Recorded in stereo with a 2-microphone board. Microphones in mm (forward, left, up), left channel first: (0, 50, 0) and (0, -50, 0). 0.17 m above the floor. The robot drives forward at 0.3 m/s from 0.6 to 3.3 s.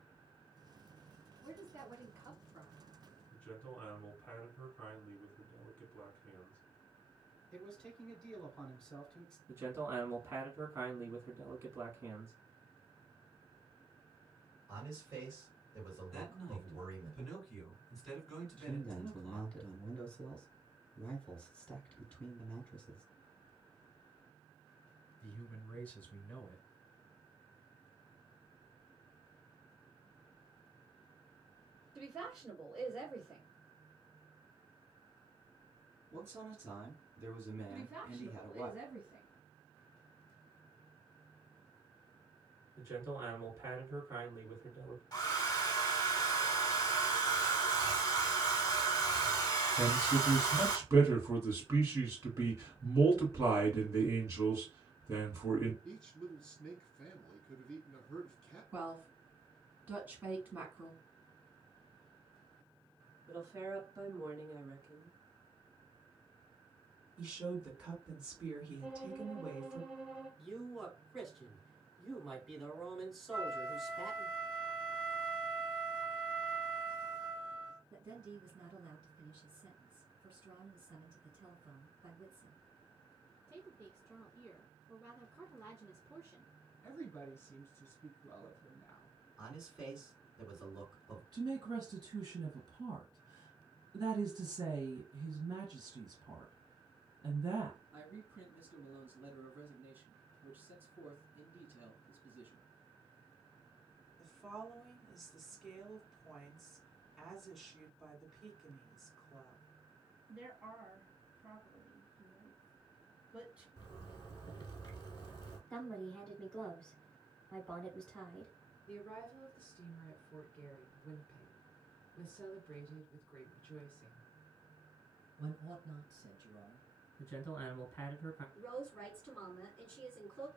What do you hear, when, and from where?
1.4 s a woman speaking: 40° right (ahead or behind), 1.4 m; by 2.9 s 35° right (ahead or behind), 1.6 m
3.3 s a man speaking: 15° left (ahead or behind), 1.3 m
7.5 s a man speaking: 10° left (ahead or behind), 1.1 m
9.5 s a man speaking: 30° right (ahead or behind), 1.2 m
14.7 s a man speaking: 35° right (ahead or behind), 1.9 m
16.1 s a man speaking: centre (ahead or behind), 2 m
18.6 s a man speaking: 10° left (ahead or behind), 1.1 m
25.2 s a man speaking: 20° left (ahead or behind), 1.0 m
31.9 s a woman speaking: 5° right (ahead or behind), 1.8 m
36.1 s a man speaking: 30° right (ahead or behind), 1.7 m
37.7 s a woman speaking: 15° right (ahead or behind), 1.3 m
42.8 s a man speaking: 30° right (ahead or behind), 2.0 m
45.1 s a hair dryer: 35° left (ahead or behind), 0.5 m
49.8 s a man speaking: 35° right (ahead or behind), 1.5 m
55.8 s a man speaking: 10° left (ahead or behind), 1.5 m
58.7 s a woman speaking: 20° right (ahead or behind), 1.1 m
63.3 s a woman speaking: 35° right (ahead or behind), 1.3 m
67.2 s a woman speaking: 15° right (ahead or behind), 1.9 m
68.8 s a violin: 15° right (ahead or behind), 1.7 m
70.4 s a man speaking: centre (ahead or behind), 1.1 m
73.3 s a flute: 50° right (ahead or behind), 1.2 m
77.9 s a woman speaking: 40° right (ahead or behind), 1.7 m
83.5 s a woman speaking: 25° right (ahead or behind), 1.8 m
86.8 s a woman speaking: 25° left (ahead or behind), 1.4 m
89.4 s a man speaking: 10° right (ahead or behind), 2.0 m
91.3 s a woman speaking: 45° right (ahead or behind), 1.7 m
97.9 s a man speaking: 20° right (ahead or behind), 1.2 m
104.2 s a woman speaking: 5° right (ahead or behind), 1.3 m
110.3 s a woman speaking: 10° right (ahead or behind), 1.5 m
113.8 s a zipper: 45° left (ahead or behind), 0.6 m
115.7 s a woman speaking: 10° left (ahead or behind), 1.2 m
118.9 s a woman speaking: 15° left (ahead or behind), 2 m
125.4 s a man speaking: 45° right (ahead or behind), 1.7 m
127.2 s a man speaking: 30° left (ahead or behind), 1.3 m
128.6 s a woman speaking: 10° left (ahead or behind), 2 m